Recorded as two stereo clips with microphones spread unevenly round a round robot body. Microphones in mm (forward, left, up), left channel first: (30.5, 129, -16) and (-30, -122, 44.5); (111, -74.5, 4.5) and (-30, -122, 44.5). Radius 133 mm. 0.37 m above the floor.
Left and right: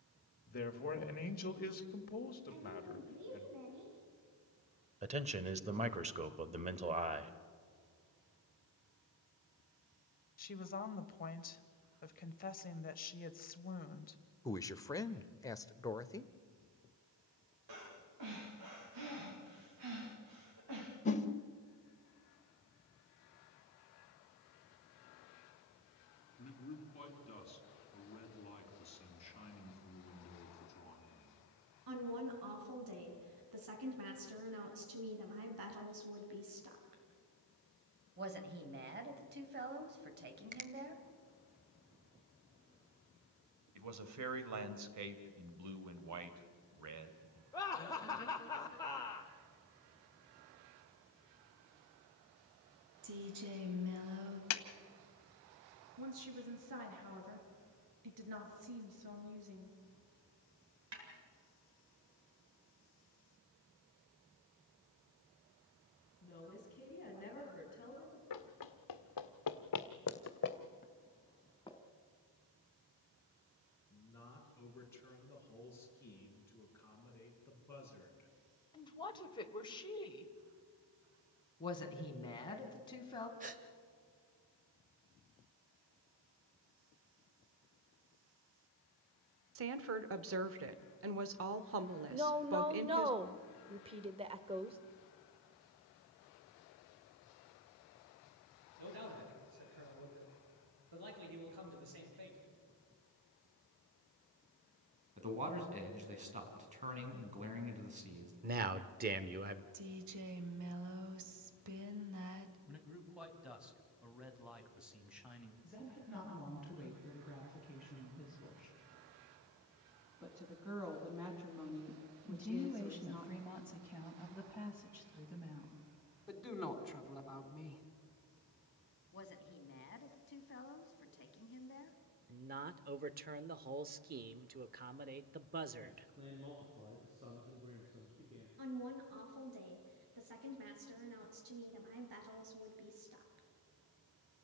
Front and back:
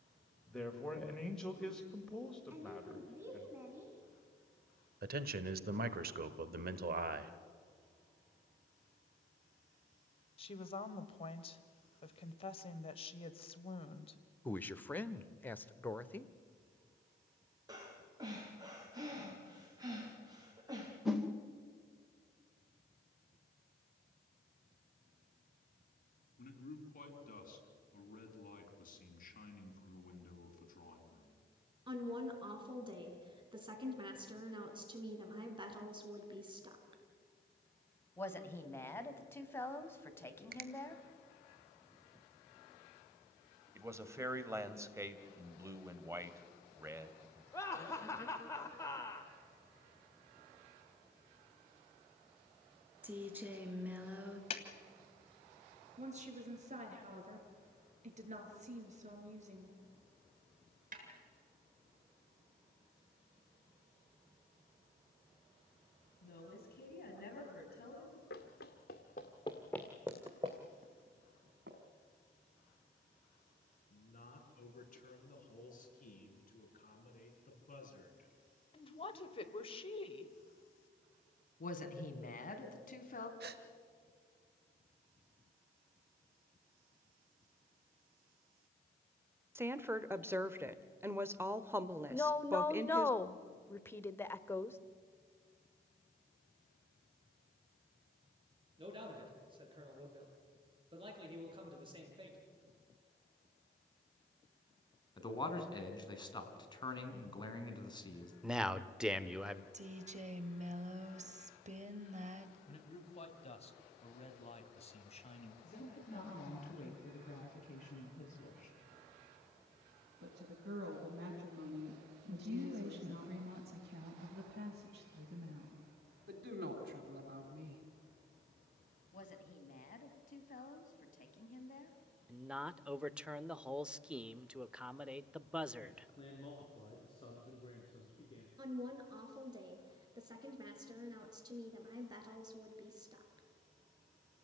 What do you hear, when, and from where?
0.5 s a man speaking: 90° left, 1.8 m
2.5 s a woman speaking: 85° right, 4 m
5.0 s a man speaking: 175° right, 1.3 m
10.4 s a woman speaking: 40° left, 1.6 m
14.4 s a man speaking: 45° left, 0.9 m
17.7 s breathing: 95° right, 10 m
21.1 s a whoosh: 95° left, 1.7 m
26.4 s a man speaking: 15° left, 4.5 m
31.9 s a woman speaking: 100° right, 6 m
38.2 s a woman speaking: 45° right, 3.5 m
40.5 s a finger snap: 170° right, 1.5 m
43.8 s a man speaking: 85° right, 2.5 m
47.5 s laughter: 35° left, 1.4 m
53.0 s a woman speaking: 80° right, 5 m
54.5 s a clap: 60° left, 1.7 m
56.0 s a woman speaking: 120° right, 6 m
60.9 s a snare drum: 130° right, 7 m
66.2 s a woman speaking: 15° left, 8.5 m
68.3 s running footsteps: 50° left, 2.5 m; by 71.8 s 155° left, 3.5 m
73.9 s a man speaking: straight ahead, 5.5 m
78.7 s a woman speaking: 20° left, 2 m
81.6 s a woman speaking: 5° left, 3.5 m
83.4 s a gasp: 170° right, 1.5 m
89.5 s a woman speaking: 75° right, 1.1 m
92.1 s a woman speaking: 30° right, 1.3 m
98.8 s a man speaking: 105° right, 8 m
105.2 s a man speaking: 35° right, 4.5 m
108.4 s a man speaking: 55° right, 1.2 m
109.7 s a woman speaking: 120° right, 2 m
112.7 s a man speaking: 10° right, 3.5 m
115.6 s a woman speaking: 15° right, 8.5 m
120.2 s a woman speaking: 170° left, 3.5 m
122.3 s a woman speaking: 170° left, 3 m
126.3 s a man speaking: 165° left, 3.5 m
129.1 s a woman speaking: 40° left, 2.5 m
132.3 s a man speaking: 55° right, 0.9 m
135.8 s a man speaking: 30° right, 5 m
138.6 s a woman speaking: 100° right, 5.5 m